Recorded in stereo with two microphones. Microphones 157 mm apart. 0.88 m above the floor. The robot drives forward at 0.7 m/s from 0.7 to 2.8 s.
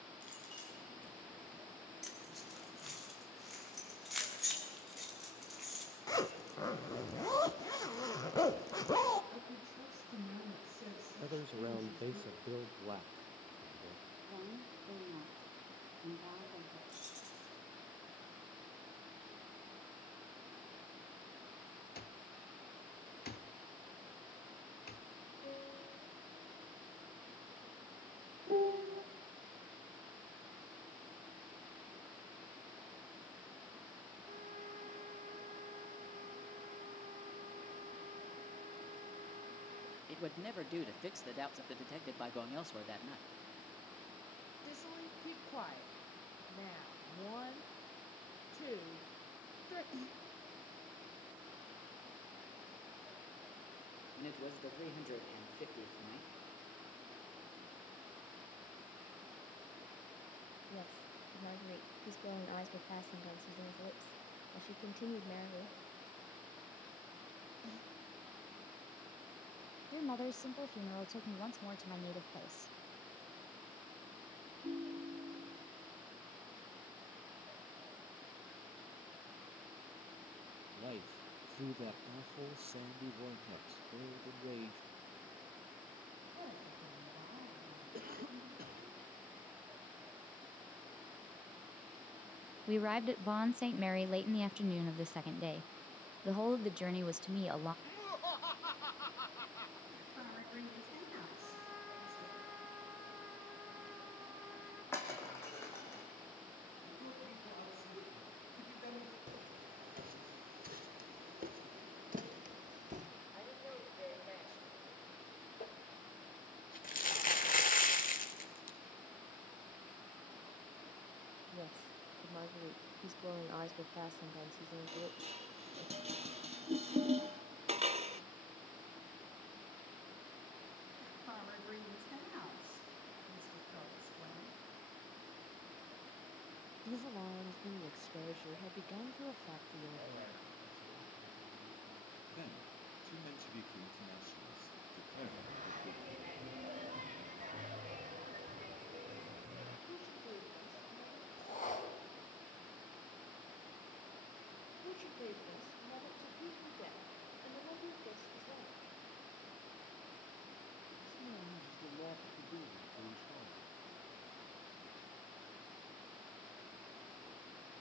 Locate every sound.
0.2 s a clink: 55° left (ahead or behind), 8.5 m
2.0 s keys jangling: centre (ahead or behind), 6.5 m
6.1 s a zipper: 20° left (ahead or behind), 1.2 m
9.3 s a woman speaking: 20° right (ahead or behind), 9.5 m
11.2 s a man speaking: 35° right (ahead or behind), 0.6 m
14.2 s a woman speaking: 30° right (ahead or behind), 2 m
16.9 s keys jangling: 45° right (ahead or behind), 9 m
21.9 s an alarm clock: 85° left, 1.4 m
25.4 s a piano: 55° left (ahead or behind), 1.9 m
28.5 s a piano: 80° right, 0.9 m
34.3 s a trumpet: 50° right (ahead or behind), 0.9 m
40.1 s a man speaking: 5° right (ahead or behind), 1.2 m
44.6 s a woman speaking: 20° left (ahead or behind), 1.3 m
49.9 s a snare drum: 15° right (ahead or behind), 0.7 m
54.2 s a man speaking: 55° left (ahead or behind), 2.5 m
60.7 s a woman speaking: 55° left (ahead or behind), 1.0 m
67.6 s a snare drum: centre (ahead or behind), 5.5 m
69.9 s a woman speaking: 25° left (ahead or behind), 0.6 m
74.6 s a ringtone: 25° right (ahead or behind), 1.1 m
80.8 s a man speaking: 40° right (ahead or behind), 0.9 m
86.3 s a woman speaking: 35° right (ahead or behind), 5 m
87.9 s a cough: 70° right (ahead or behind), 2.5 m
92.7 s a woman speaking: 5° right (ahead or behind), 0.5 m
97.8 s laughter: 20° left (ahead or behind), 0.6 m
99.9 s a woman speaking: 5° right (ahead or behind), 10 m
101.4 s a trumpet: 15° right (ahead or behind), 5 m
104.9 s breaking glass: 15° left (ahead or behind), 6.5 m
106.8 s a man speaking: 75° left (ahead or behind), 9 m
109.3 s footsteps: 55° right (ahead or behind), 2.5 m; by 113.0 s 50° right (ahead or behind), 2.5 m
113.3 s a woman speaking: 5° left (ahead or behind), 4.5 m
115.6 s crumpling: 60° left (ahead or behind), 2.5 m
121.5 s a woman speaking: 25° right (ahead or behind), 1.0 m
124.9 s dishes clattering: 40° right (ahead or behind), 0.7 m
131.0 s a woman speaking: 10° right (ahead or behind), 6.5 m
136.8 s a woman speaking: centre (ahead or behind), 0.9 m
139.9 s a man speaking: 60° right (ahead or behind), 5.5 m
142.3 s a man speaking: 70° left (ahead or behind), 1.9 m
145.1 s singing: 55° right (ahead or behind), 1.0 m
149.9 s a woman speaking: 45° left (ahead or behind), 3.5 m
151.4 s a whoosh: 55° left (ahead or behind), 3 m
154.8 s a woman speaking: 55° left (ahead or behind), 4 m
161.0 s a man speaking: 55° left (ahead or behind), 1.4 m